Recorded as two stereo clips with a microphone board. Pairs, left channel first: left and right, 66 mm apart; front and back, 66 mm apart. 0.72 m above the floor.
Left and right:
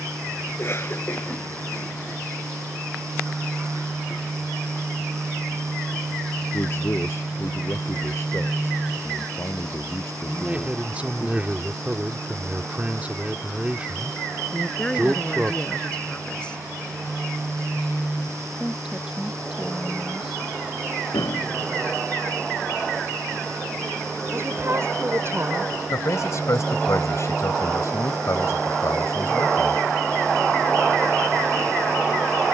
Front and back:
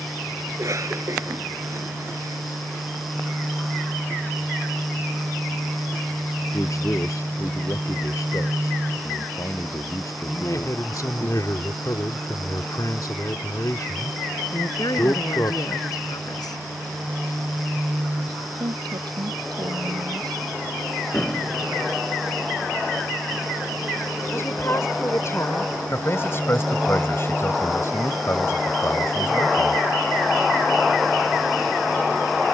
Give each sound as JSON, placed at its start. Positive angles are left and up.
{"t": 0.5, "sound": "a cough", "azimuth_deg": 140}
{"t": 6.5, "sound": "a man speaking", "azimuth_deg": 40}
{"t": 10.3, "sound": "a man speaking", "azimuth_deg": -25}
{"t": 14.5, "sound": "a woman speaking", "azimuth_deg": 15}
{"t": 18.6, "sound": "a woman speaking", "azimuth_deg": -170}
{"t": 21.1, "sound": "a piano", "azimuth_deg": 75}
{"t": 24.3, "sound": "a woman speaking", "azimuth_deg": -45}
{"t": 25.9, "sound": "a man speaking", "azimuth_deg": 50}